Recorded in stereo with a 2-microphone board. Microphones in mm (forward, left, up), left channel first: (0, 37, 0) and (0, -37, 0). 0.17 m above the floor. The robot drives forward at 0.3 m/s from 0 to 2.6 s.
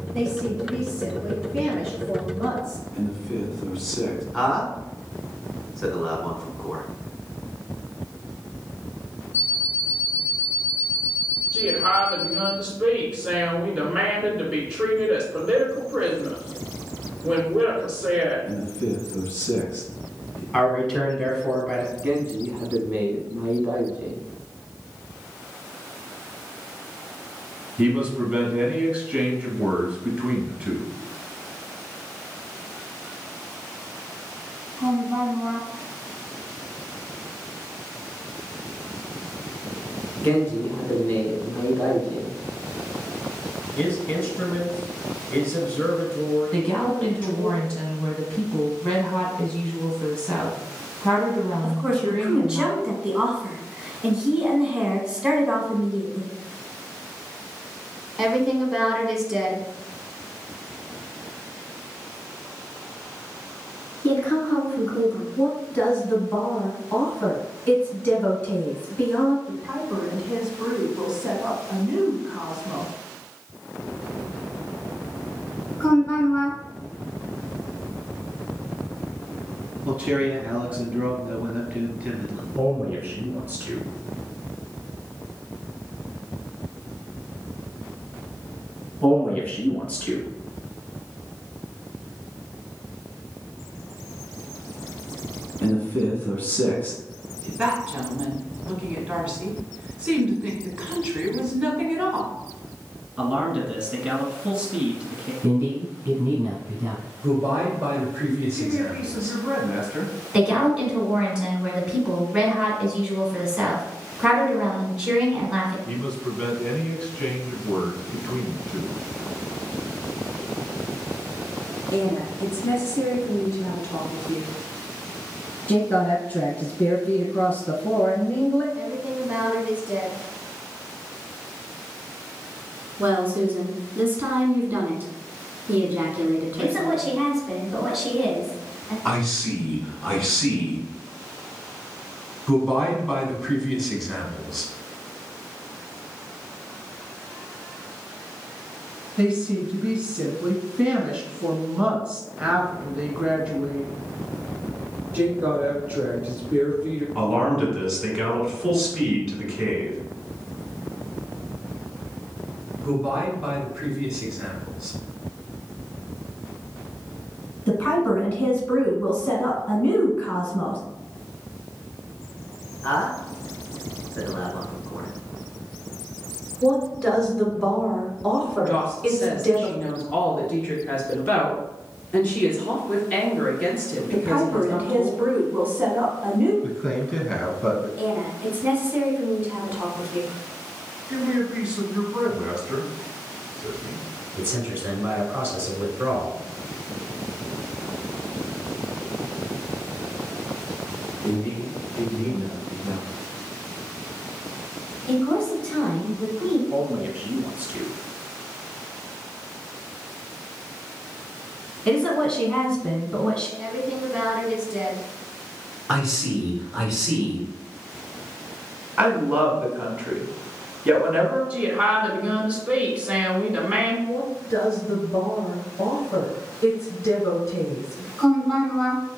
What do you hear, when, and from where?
0.1 s a woman speaking: 5° right (ahead or behind), 1.1 m
2.9 s a man speaking: 5° left (ahead or behind), 1.3 m
4.3 s a man speaking: 10° left (ahead or behind), 1.4 m
9.3 s an alarm clock: 35° left (ahead or behind), 0.5 m
11.5 s a woman speaking: 10° right (ahead or behind), 1.8 m
18.4 s a man speaking: 40° left (ahead or behind), 1.5 m
20.5 s a man speaking: 10° left (ahead or behind), 1.0 m
22.0 s a man speaking: 25° right (ahead or behind), 1.1 m
27.8 s a man speaking: 15° right (ahead or behind), 1.0 m
34.8 s a woman speaking: 20° right (ahead or behind), 1.0 m
40.2 s a man speaking: 35° left (ahead or behind), 1.7 m
43.8 s a man speaking: 30° left (ahead or behind), 1.1 m
46.5 s a woman speaking: 20° left (ahead or behind), 1.6 m
51.6 s a woman speaking: 10° right (ahead or behind), 1.1 m
58.2 s a woman speaking: centre (ahead or behind), 1.0 m
64.0 s a woman speaking: 35° left (ahead or behind), 1.9 m
65.4 s a woman speaking: 35° left (ahead or behind), 1.6 m
69.5 s a woman speaking: 5° right (ahead or behind), 1.0 m
75.8 s a woman speaking: 35° left (ahead or behind), 1.2 m
79.8 s a man speaking: 20° right (ahead or behind), 1.3 m
82.5 s a man speaking: 25° right (ahead or behind), 1.8 m
89.0 s a man speaking: 30° left (ahead or behind), 1.5 m
95.6 s a man speaking: 30° left (ahead or behind), 1.8 m
97.6 s a woman speaking: 15° right (ahead or behind), 1.3 m
103.2 s a man speaking: 15° right (ahead or behind), 1.0 m
105.4 s a man speaking: 40° right (ahead or behind), 1.5 m
107.2 s a man speaking: 15° right (ahead or behind), 1.6 m
108.5 s a man speaking: 15° right (ahead or behind), 1.4 m
110.3 s a woman speaking: 10° right (ahead or behind), 1.6 m
115.8 s a man speaking: 20° left (ahead or behind), 1.1 m
121.9 s a woman speaking: 50° left (ahead or behind), 1.6 m
125.7 s a woman speaking: 30° left (ahead or behind), 1.2 m
128.8 s a woman speaking: 20° right (ahead or behind), 1.0 m
133.0 s a woman speaking: 30° right (ahead or behind), 1.2 m
136.6 s a woman speaking: centre (ahead or behind), 1.4 m
139.1 s a man speaking: 10° left (ahead or behind), 1.6 m
142.5 s a man speaking: 5° left (ahead or behind), 1.0 m
149.2 s a woman speaking: 15° right (ahead or behind), 1.1 m
155.1 s a woman speaking: 25° right (ahead or behind), 1.3 m
157.2 s a man speaking: centre (ahead or behind), 1.7 m
162.8 s a man speaking: 10° right (ahead or behind), 1.4 m
167.7 s a woman speaking: 30° left (ahead or behind), 1.7 m
172.8 s a man speaking: 35° left (ahead or behind), 1.6 m
176.6 s a woman speaking: 10° left (ahead or behind), 1.5 m
178.7 s a woman speaking: 25° left (ahead or behind), 1.8 m
184.1 s a woman speaking: 25° right (ahead or behind), 1.1 m
186.6 s a man speaking: 15° left (ahead or behind), 1.0 m
188.0 s a woman speaking: 25° right (ahead or behind), 1.2 m
191.1 s a man speaking: 15° right (ahead or behind), 1.2 m
194.4 s a man speaking: 25° right (ahead or behind), 1.3 m
201.2 s a man speaking: 25° left (ahead or behind), 1.8 m
205.1 s a woman speaking: 20° left (ahead or behind), 1.3 m
206.7 s a man speaking: 25° right (ahead or behind), 1.1 m
211.8 s a woman speaking: 15° left (ahead or behind), 1.1 m
213.6 s a woman speaking: 10° right (ahead or behind), 1.2 m
215.9 s a man speaking: 5° right (ahead or behind), 1.9 m
219.0 s a woman speaking: 20° right (ahead or behind), 1.2 m
221.5 s a woman speaking: 20° right (ahead or behind), 1.1 m
224.1 s a woman speaking: 55° left (ahead or behind), 1.9 m
228.2 s a woman speaking: 5° left (ahead or behind), 1.3 m